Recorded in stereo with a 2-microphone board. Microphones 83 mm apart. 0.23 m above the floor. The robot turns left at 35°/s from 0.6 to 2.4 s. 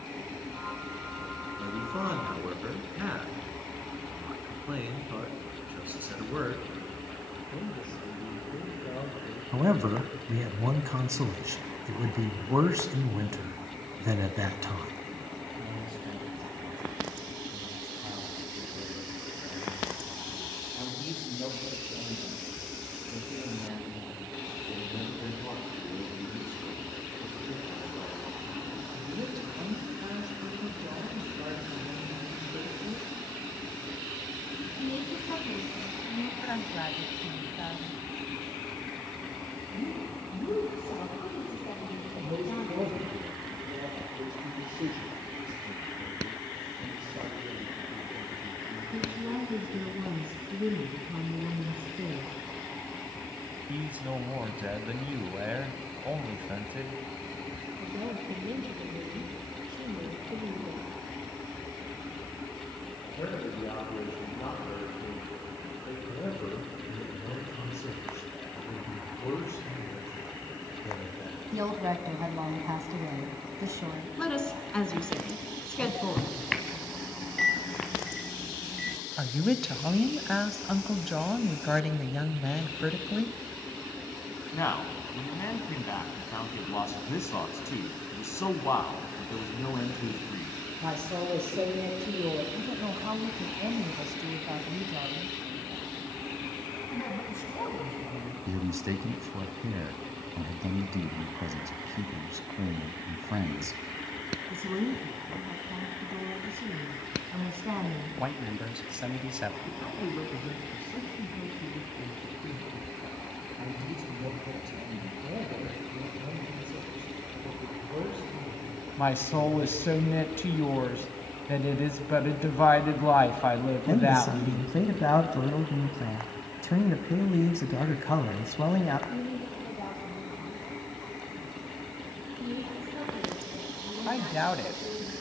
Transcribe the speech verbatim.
Lady Fawn, however, had not complained, but just said a word. However, we had one consolation. It would be worse in winter than at that time. He's no more dead than you, Air, only fainted. Apparently the operation was not very painful. However, we had one consolation. It would be worse in winter than at that. The old rector had long passed away. The short, let us, as you say, sked forward. Are you Italian? Asked Uncle John, regarding the young man critically. Now, when the man came back and found he had lost his thoughts too, he was so wild that there was no end to his grief. My soul is so near to yours. I don't know how we could any of us do without you, darling. I have no stories, darling. He had mistaken it for a hare and had done the deed in the presence of keepers, queen, and friends. The saloon people have come to the door of the saloon, and we're standing. White members, seventy-seven. It probably represents precisely how she looked when she came to this town. I used to never pretend. However, we have one consolation. It would be worse than winter. My soul is so knit to yours that it is but a divided life I live then without you. Then the sunbeam played about the little green plant, turning the pale leaves a darker color and swelling out. I doubt it.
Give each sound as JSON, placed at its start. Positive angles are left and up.
{"t": 1.6, "sound": "a man speaking", "side_deg": -45, "distance_m": 3.0}
{"t": 7.5, "sound": "a man speaking", "side_deg": 65, "distance_m": 4.5}
{"t": 9.5, "sound": "a man speaking", "side_deg": -40, "distance_m": 1.3}
{"t": 15.6, "sound": "a man speaking", "side_deg": -70, "distance_m": 7.5}
{"t": 20.8, "sound": "a man speaking", "side_deg": 20, "distance_m": 5.5}
{"t": 24.7, "sound": "a man speaking", "side_deg": 30, "distance_m": 9.0}
{"t": 28.9, "sound": "a woman speaking", "side_deg": -55, "distance_m": 7.5}
{"t": 34.8, "sound": "a woman speaking", "side_deg": 30, "distance_m": 1.9}
{"t": 36.4, "sound": "a woman speaking", "side_deg": 30, "distance_m": 1.4}
{"t": 39.7, "sound": "a woman speaking", "side_deg": 65, "distance_m": 9.0}
{"t": 42.1, "sound": "a man speaking", "side_deg": -70, "distance_m": 4.5}
{"t": 48.9, "sound": "a woman speaking", "side_deg": -25, "distance_m": 2.0}
{"t": 53.7, "sound": "a man speaking", "side_deg": -20, "distance_m": 1.2}
{"t": 57.8, "sound": "a woman speaking", "side_deg": -65, "distance_m": 6.0}
{"t": 63.0, "sound": "a man speaking", "side_deg": 60, "distance_m": 5.5}
{"t": 66.1, "sound": "a man speaking", "side_deg": 35, "distance_m": 6.5}
{"t": 71.5, "sound": "a woman speaking", "side_deg": -40, "distance_m": 1.8}
{"t": 74.2, "sound": "a woman speaking", "side_deg": 10, "distance_m": 2.5}
{"t": 75.8, "sound": "a microwave", "side_deg": 5, "distance_m": 1.7}
{"t": 79.2, "sound": "a woman speaking", "side_deg": 0, "distance_m": 1.0}
{"t": 84.5, "sound": "a man speaking", "side_deg": 35, "distance_m": 1.9}
{"t": 90.8, "sound": "a woman speaking", "side_deg": -30, "distance_m": 4.5}
{"t": 92.5, "sound": "a woman speaking", "side_deg": -45, "distance_m": 1.4}
{"t": 96.9, "sound": "a man speaking", "side_deg": 40, "distance_m": 7.5}
{"t": 98.5, "sound": "a man speaking", "side_deg": -40, "distance_m": 1.2}
{"t": 104.5, "sound": "a woman speaking", "side_deg": -30, "distance_m": 1.7}
{"t": 108.2, "sound": "a man speaking", "side_deg": -15, "distance_m": 1.1}
{"t": 109.7, "sound": "a man speaking", "side_deg": 25, "distance_m": 3.0}
{"t": 113.6, "sound": "a man speaking", "side_deg": -55, "distance_m": 5.0}
{"t": 115.2, "sound": "a man speaking", "side_deg": -75, "distance_m": 5.0}
{"t": 119.0, "sound": "a woman speaking", "side_deg": 30, "distance_m": 1.3}
{"t": 123.9, "sound": "a man speaking", "side_deg": 35, "distance_m": 1.4}
{"t": 129.1, "sound": "a woman speaking", "side_deg": 70, "distance_m": 4.5}
{"t": 132.4, "sound": "a woman speaking", "side_deg": -40, "distance_m": 8.5}
{"t": 134.1, "sound": "a woman speaking", "side_deg": 10, "distance_m": 1.1}